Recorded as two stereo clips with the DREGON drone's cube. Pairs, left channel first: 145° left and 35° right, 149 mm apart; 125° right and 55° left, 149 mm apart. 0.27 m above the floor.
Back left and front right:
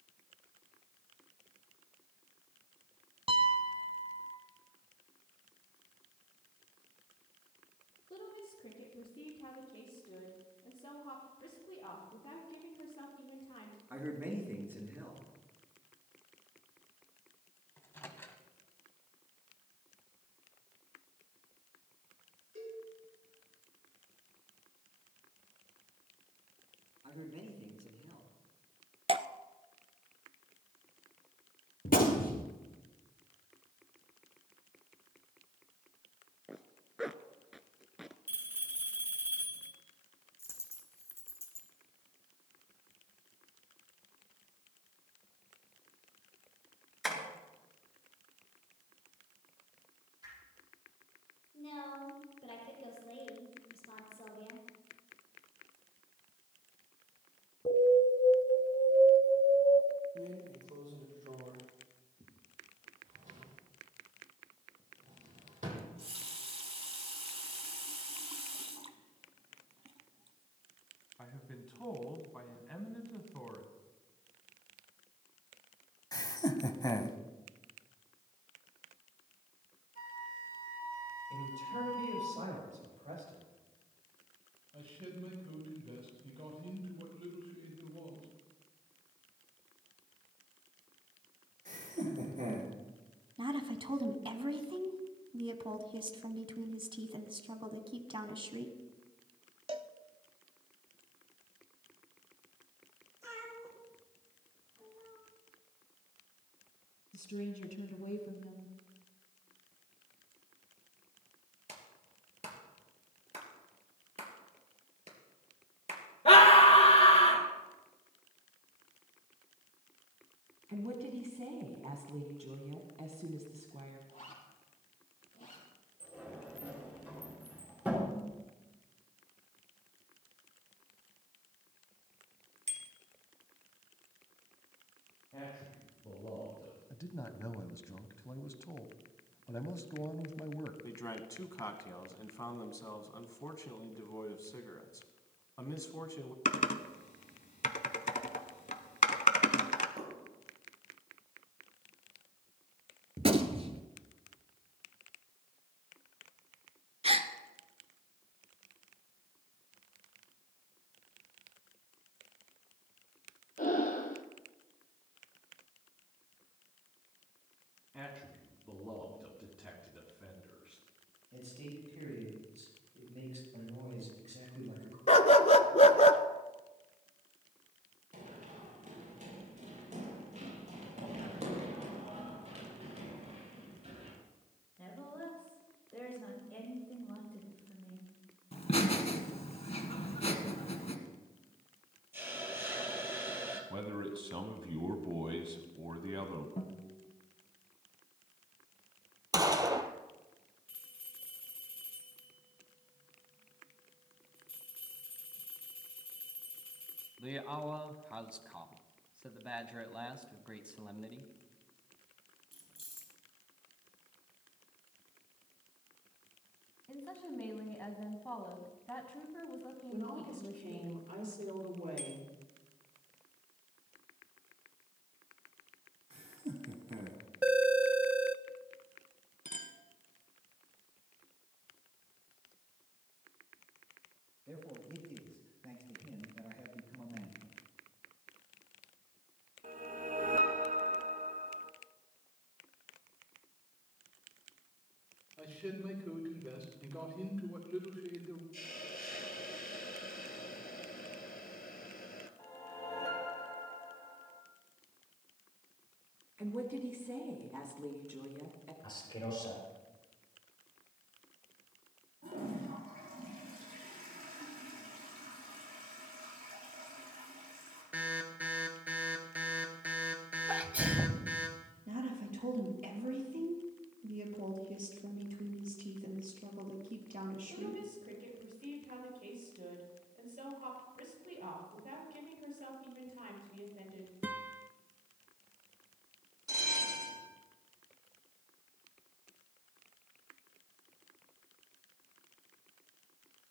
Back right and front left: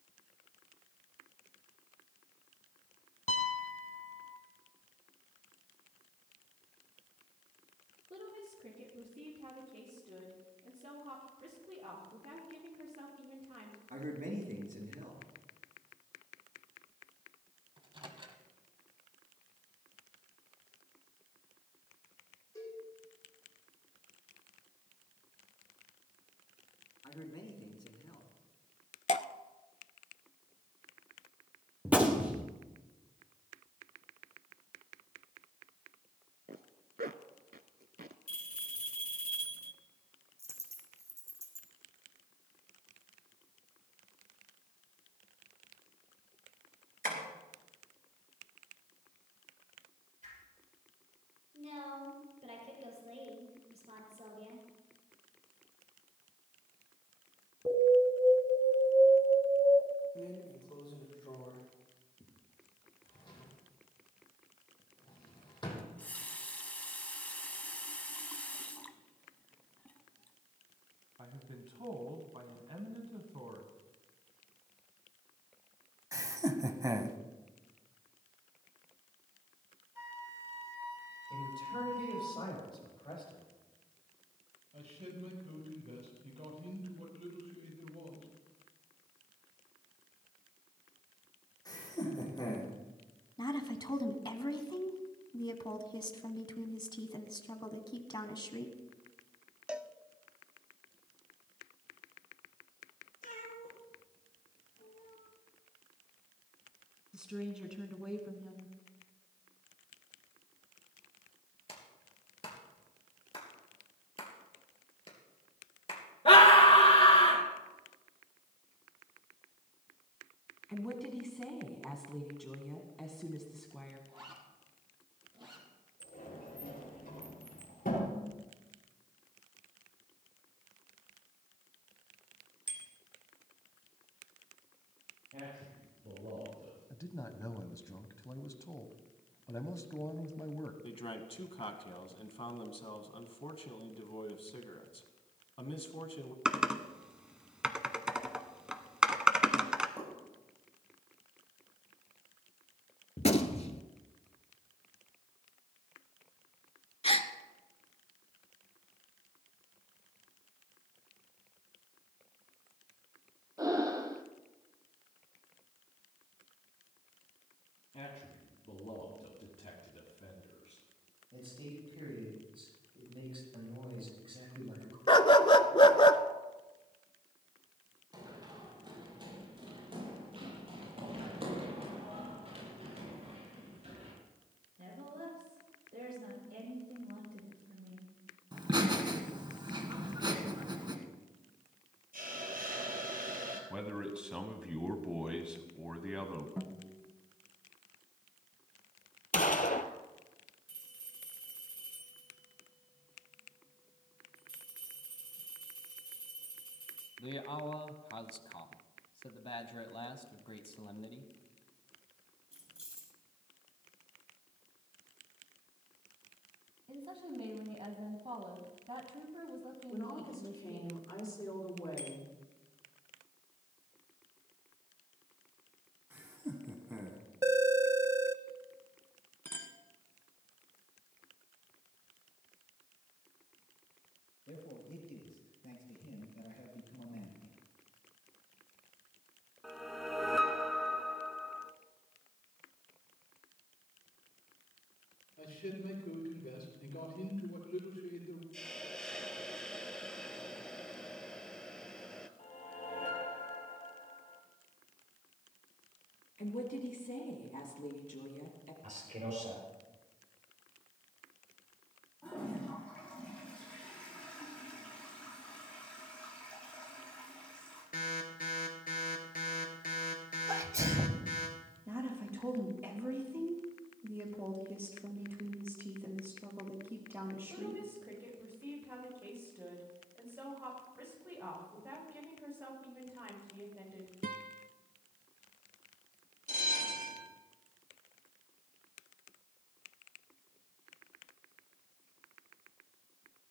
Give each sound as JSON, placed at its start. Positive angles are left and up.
{"t": 3.3, "sound": "a piano", "azimuth_deg": -85, "distance_m": 1.1}
{"t": 8.1, "sound": "a woman speaking", "azimuth_deg": 95, "distance_m": 4.5}
{"t": 13.9, "sound": "a man speaking", "azimuth_deg": 40, "distance_m": 3.5}
{"t": 17.8, "sound": "a microwave", "azimuth_deg": 80, "distance_m": 1.3}
{"t": 22.6, "sound": "a cowbell", "azimuth_deg": -60, "distance_m": 7.5}
{"t": 27.0, "sound": "a man speaking", "azimuth_deg": -70, "distance_m": 3.0}
{"t": 29.1, "sound": "dripping", "azimuth_deg": -85, "distance_m": 0.5}
{"t": 31.9, "sound": "a gunshot", "azimuth_deg": 135, "distance_m": 2.5}
{"t": 36.5, "sound": "a zipper", "azimuth_deg": 55, "distance_m": 0.6}
{"t": 38.3, "sound": "a bell", "azimuth_deg": -110, "distance_m": 1.2}
{"t": 40.4, "sound": "a dropped coin", "azimuth_deg": 100, "distance_m": 2.0}
{"t": 47.0, "sound": "tapping", "azimuth_deg": 55, "distance_m": 3.5}
{"t": 50.2, "sound": "a whoosh", "azimuth_deg": 25, "distance_m": 7.5}
{"t": 51.5, "sound": "a woman speaking", "azimuth_deg": 100, "distance_m": 6.0}
{"t": 57.6, "sound": "an alarm", "azimuth_deg": 100, "distance_m": 3.5}
{"t": 60.1, "sound": "a drawer", "azimuth_deg": -65, "distance_m": 4.0}
{"t": 65.8, "sound": "a running tap", "azimuth_deg": -50, "distance_m": 1.0}
{"t": 71.2, "sound": "a man speaking", "azimuth_deg": 65, "distance_m": 1.5}
{"t": 76.1, "sound": "laughter", "azimuth_deg": 105, "distance_m": 1.1}
{"t": 80.0, "sound": "a flute", "azimuth_deg": 130, "distance_m": 4.0}
{"t": 81.3, "sound": "a man speaking", "azimuth_deg": -65, "distance_m": 8.5}
{"t": 84.7, "sound": "a man speaking", "azimuth_deg": 15, "distance_m": 6.5}
{"t": 91.7, "sound": "laughter", "azimuth_deg": -60, "distance_m": 8.5}
{"t": 93.4, "sound": "a woman speaking", "azimuth_deg": -75, "distance_m": 1.4}
{"t": 99.7, "sound": "a cowbell", "azimuth_deg": -20, "distance_m": 0.6}
{"t": 103.2, "sound": "a cat meowing", "azimuth_deg": -105, "distance_m": 6.5}
{"t": 107.1, "sound": "a woman speaking", "azimuth_deg": 140, "distance_m": 2.0}
{"t": 111.7, "sound": "a clap", "azimuth_deg": -75, "distance_m": 3.0}
{"t": 116.2, "sound": "a scream", "azimuth_deg": -170, "distance_m": 2.5}
{"t": 120.7, "sound": "a woman speaking", "azimuth_deg": -35, "distance_m": 1.7}
{"t": 124.1, "sound": "a zipper", "azimuth_deg": 115, "distance_m": 4.0}
{"t": 126.0, "sound": "a sliding door", "azimuth_deg": -115, "distance_m": 6.0}
{"t": 132.7, "sound": "a bicycle bell", "azimuth_deg": 0, "distance_m": 2.0}
{"t": 135.3, "sound": "a man speaking", "azimuth_deg": 85, "distance_m": 6.5}
{"t": 136.9, "sound": "a man speaking", "azimuth_deg": -170, "distance_m": 1.1}
{"t": 140.8, "sound": "a man speaking", "azimuth_deg": -155, "distance_m": 1.7}
{"t": 146.4, "sound": "typing on a keyboard", "azimuth_deg": 140, "distance_m": 0.9}
{"t": 150.0, "sound": "a pop", "azimuth_deg": -20, "distance_m": 9.0}
{"t": 153.2, "sound": "a gunshot", "azimuth_deg": -80, "distance_m": 0.9}
{"t": 157.0, "sound": "a gasp", "azimuth_deg": -80, "distance_m": 0.9}
{"t": 163.6, "sound": "breathing", "azimuth_deg": 120, "distance_m": 1.1}
{"t": 167.9, "sound": "a man speaking", "azimuth_deg": -115, "distance_m": 2.5}
{"t": 171.3, "sound": "a man speaking", "azimuth_deg": 5, "distance_m": 9.0}
{"t": 175.1, "sound": "a dog barking", "azimuth_deg": 180, "distance_m": 0.7}
{"t": 178.1, "sound": "running footsteps", "azimuth_deg": -10, "distance_m": 6.0}
{"t": 184.8, "sound": "a woman speaking", "azimuth_deg": 70, "distance_m": 8.0}
{"t": 188.5, "sound": "laughter", "azimuth_deg": 110, "distance_m": 1.9}
{"t": 192.1, "sound": "a hiss", "azimuth_deg": 40, "distance_m": 2.0}
{"t": 193.7, "sound": "a man speaking", "azimuth_deg": -20, "distance_m": 1.1}
{"t": 196.6, "sound": "a guitar", "azimuth_deg": 135, "distance_m": 1.6}
{"t": 199.3, "sound": "a gunshot", "azimuth_deg": -100, "distance_m": 1.0}
{"t": 200.7, "sound": "a bell", "azimuth_deg": -75, "distance_m": 2.0}
{"t": 207.2, "sound": "a man speaking", "azimuth_deg": -110, "distance_m": 1.1}
{"t": 212.5, "sound": "keys jangling", "azimuth_deg": 95, "distance_m": 4.5}
{"t": 216.9, "sound": "a woman speaking", "azimuth_deg": 75, "distance_m": 1.6}
{"t": 219.9, "sound": "a woman speaking", "azimuth_deg": -60, "distance_m": 5.0}
{"t": 222.0, "sound": "a bicycle bell", "azimuth_deg": -130, "distance_m": 2.0}
{"t": 226.1, "sound": "laughter", "azimuth_deg": -15, "distance_m": 1.5}
{"t": 227.4, "sound": "a phone ringing", "azimuth_deg": 30, "distance_m": 0.6}
{"t": 229.4, "sound": "a clink", "azimuth_deg": 165, "distance_m": 1.9}
{"t": 234.5, "sound": "a man speaking", "azimuth_deg": -105, "distance_m": 8.0}
{"t": 239.6, "sound": "a whoosh", "azimuth_deg": -35, "distance_m": 0.8}
{"t": 245.4, "sound": "a man speaking", "azimuth_deg": -110, "distance_m": 8.5}
{"t": 248.5, "sound": "a hiss", "azimuth_deg": 150, "distance_m": 1.1}
{"t": 252.4, "sound": "a whoosh", "azimuth_deg": -150, "distance_m": 3.0}
{"t": 256.4, "sound": "a woman speaking", "azimuth_deg": -105, "distance_m": 3.5}
{"t": 258.8, "sound": "a man speaking", "azimuth_deg": 90, "distance_m": 5.5}
{"t": 262.2, "sound": "a toilet flushing", "azimuth_deg": -40, "distance_m": 7.5}
{"t": 267.9, "sound": "an alarm", "azimuth_deg": -115, "distance_m": 2.5}
{"t": 270.5, "sound": "a sneeze", "azimuth_deg": 25, "distance_m": 1.0}
{"t": 271.9, "sound": "a woman speaking", "azimuth_deg": -20, "distance_m": 4.5}
{"t": 277.5, "sound": "a woman speaking", "azimuth_deg": -20, "distance_m": 6.5}
{"t": 284.2, "sound": "a guitar", "azimuth_deg": 45, "distance_m": 0.5}
{"t": 286.5, "sound": "a bell", "azimuth_deg": 30, "distance_m": 6.0}